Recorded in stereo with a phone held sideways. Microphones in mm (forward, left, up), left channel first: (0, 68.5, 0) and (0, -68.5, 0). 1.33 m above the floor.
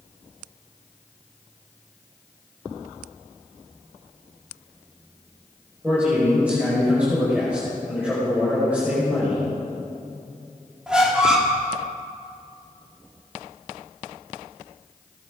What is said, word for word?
fourteen, the sky becomes overcast, and the tropical water looks stay muddy.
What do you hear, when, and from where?
5.8 s a man speaking: 10° right (ahead or behind), 5 m
10.9 s a squeak: 5° right (ahead or behind), 1.9 m